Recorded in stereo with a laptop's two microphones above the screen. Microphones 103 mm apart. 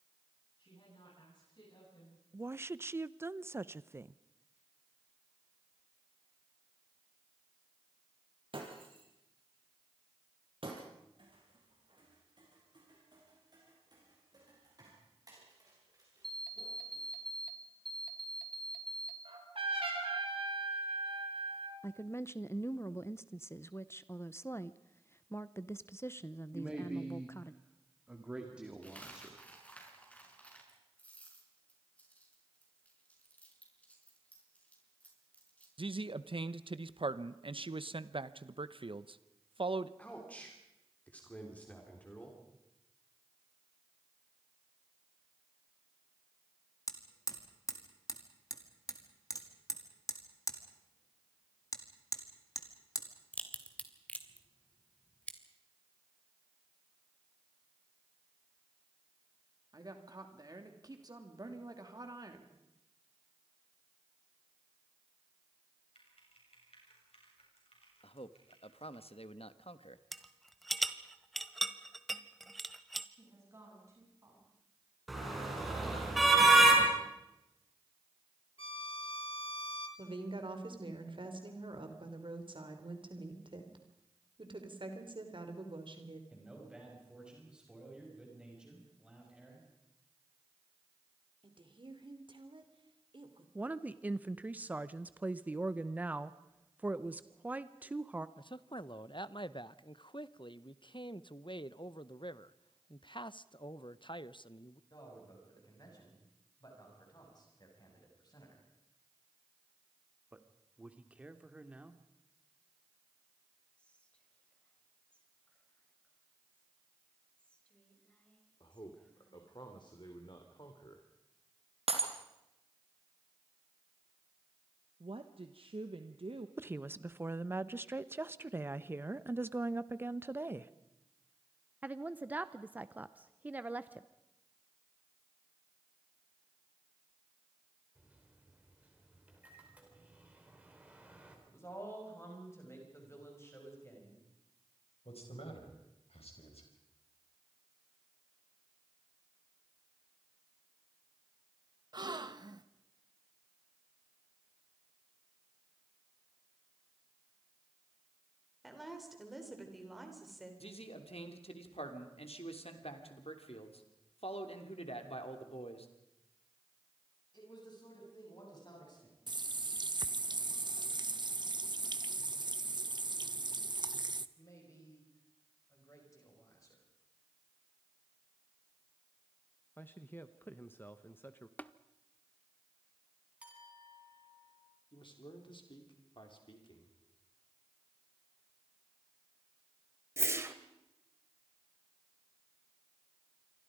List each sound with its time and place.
0.6 s a woman speaking: 55° left (ahead or behind), 9.5 m
2.3 s a woman speaking: 25° right (ahead or behind), 0.7 m
8.5 s breaking glass: 60° right (ahead or behind), 6.5 m
11.2 s footsteps: 55° right (ahead or behind), 5 m; by 17.1 s 30° right (ahead or behind), 6.5 m
16.2 s an alarm clock: 5° left (ahead or behind), 4 m
19.2 s a trumpet: 60° right (ahead or behind), 4 m
21.8 s a woman speaking: 25° left (ahead or behind), 0.7 m
26.5 s a man speaking: 10° right (ahead or behind), 1.9 m
28.8 s a dropped coin: 15° left (ahead or behind), 6 m
35.8 s a man speaking: 60° right (ahead or behind), 1.0 m
40.0 s a man speaking: 15° left (ahead or behind), 3.5 m
46.9 s hammering: 35° left (ahead or behind), 1.9 m
53.3 s a crack: 15° left (ahead or behind), 3 m
59.7 s a woman speaking: 40° right (ahead or behind), 2.5 m
66.0 s typing on a keyboard: 80° left, 7.5 m
68.0 s a man speaking: 75° left (ahead or behind), 1.1 m
70.1 s a rattle: centre (ahead or behind), 1.4 m
73.2 s a woman speaking: 30° right (ahead or behind), 8.5 m
75.1 s a car horn: centre (ahead or behind), 4.5 m
78.6 s a violin: 65° left (ahead or behind), 3 m
80.0 s a woman speaking: 55° right (ahead or behind), 3 m
86.3 s a man speaking: 10° right (ahead or behind), 5.5 m
91.4 s a woman speaking: 55° right (ahead or behind), 3.5 m
93.5 s a woman speaking: 15° right (ahead or behind), 0.7 m
98.4 s a man speaking: 55° left (ahead or behind), 0.7 m
104.9 s a man speaking: 45° left (ahead or behind), 7 m
110.3 s a man speaking: 15° right (ahead or behind), 2.5 m
113.8 s whispering: 10° left (ahead or behind), 5.5 m
118.6 s a man speaking: 50° left (ahead or behind), 3 m
121.9 s breaking glass: 75° right (ahead or behind), 3 m
125.0 s a woman speaking: 65° right (ahead or behind), 1.1 m
126.6 s a woman speaking: 25° right (ahead or behind), 1.1 m
131.8 s a woman speaking: 15° right (ahead or behind), 0.6 m
137.9 s a microwave: 15° right (ahead or behind), 3.5 m
141.5 s a woman speaking: 25° left (ahead or behind), 5.5 m
145.1 s a man speaking: 80° left, 5.5 m
151.9 s a gasp: 45° right (ahead or behind), 1.2 m
158.6 s a woman speaking: centre (ahead or behind), 3.5 m
160.6 s a man speaking: 80° left, 3 m
167.3 s a man speaking: 45° left (ahead or behind), 8 m
169.3 s a running tap: 45° right (ahead or behind), 0.6 m
174.4 s a man speaking: 35° left (ahead or behind), 5 m
179.8 s a man speaking: 20° left (ahead or behind), 0.9 m
181.6 s tapping: 15° left (ahead or behind), 0.8 m
183.4 s a clink: 10° right (ahead or behind), 5 m
184.9 s a man speaking: 55° left (ahead or behind), 3.5 m
190.2 s a whoosh: 25° right (ahead or behind), 1.8 m